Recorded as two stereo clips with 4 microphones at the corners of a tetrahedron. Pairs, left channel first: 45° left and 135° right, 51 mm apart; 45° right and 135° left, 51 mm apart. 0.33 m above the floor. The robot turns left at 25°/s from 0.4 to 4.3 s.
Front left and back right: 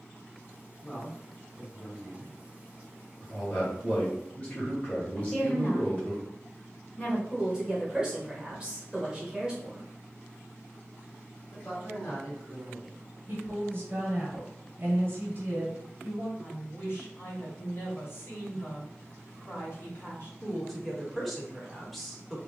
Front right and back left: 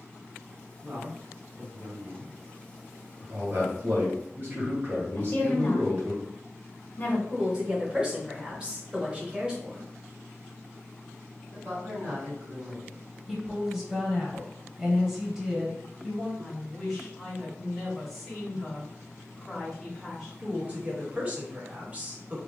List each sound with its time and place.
0.8 s a man speaking: 165° left, 1.4 m; by 2.3 s 130° left, 1.4 m
3.2 s a man speaking: 120° left, 1.8 m; by 6.2 s 95° left, 1.8 m
5.2 s a woman speaking: 5° right, 1.2 m
7.3 s a woman speaking: straight behind, 1.3 m
11.5 s a woman speaking: 90° left, 1.5 m
13.3 s a woman speaking: 150° right, 1.3 m
16.4 s a woman speaking: 45° left, 2.0 m
20.4 s a woman speaking: 130° left, 0.9 m